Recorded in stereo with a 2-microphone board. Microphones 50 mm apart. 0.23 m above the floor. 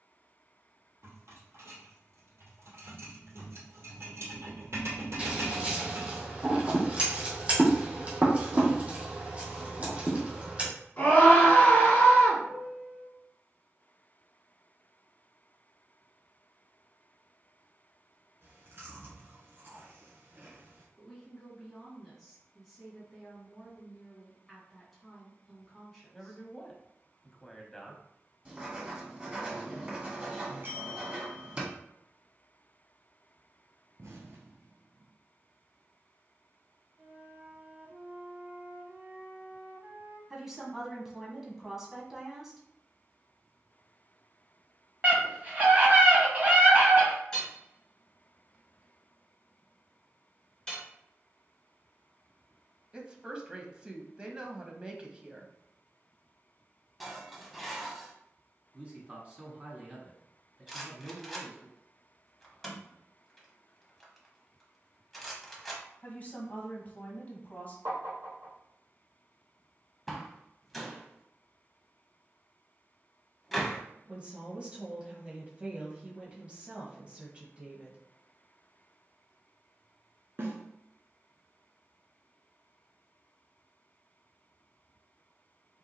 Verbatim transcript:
But we can go beyond this and say that they are more than merely, at that time, unconscious. Never do what? Inquired Dot. Have you some other employment in prospect, I asked? It's first-rate soup. They know how to make it here. Lucy thought so highly of it that she had no worries with... Have you some other employment in prospect? When Saul was told how they had failed, he went himself in search of David.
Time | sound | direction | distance
1.0 | a rattle | 65° right (ahead or behind) | 2.5 m
5.2 | scissors | 25° right (ahead or behind) | 2 m
11.0 | a scream | 35° left (ahead or behind) | 2.5 m
12.5 | a piano | 30° left (ahead or behind) | 1.3 m
18.4 | chewing | 50° right (ahead or behind) | 2 m
21.0 | a woman speaking | centre (ahead or behind) | 2.5 m
26.1 | a man speaking | 10° left (ahead or behind) | 1.0 m
28.4 | writing | 25° right (ahead or behind) | 1.7 m
30.6 | a bell | 55° right (ahead or behind) | 1.4 m
34.0 | an explosion | 80° right | 1.3 m
37.0 | a flute | 45° right (ahead or behind) | 1.1 m
40.3 | a woman speaking | 5° right (ahead or behind) | 1.4 m
45.0 | a scream | 35° right (ahead or behind) | 1.8 m
47.3 | hammering | 15° left (ahead or behind) | 2.5 m
52.9 | a woman speaking | 20° right (ahead or behind) | 1.0 m
57.0 | dishes clattering | centre (ahead or behind) | 1.1 m
58.7 | a man speaking | 30° right (ahead or behind) | 1.6 m
60.7 | a rattle | 5° left (ahead or behind) | 1.3 m
66.0 | a woman speaking | 35° left (ahead or behind) | 1.6 m
67.8 | tapping | 70° right (ahead or behind) | 1.9 m
70.1 | a door slam | centre (ahead or behind) | 1.1 m
74.0 | a woman speaking | 25° right (ahead or behind) | 1.2 m
80.4 | a snare drum | 55° right (ahead or behind) | 1.5 m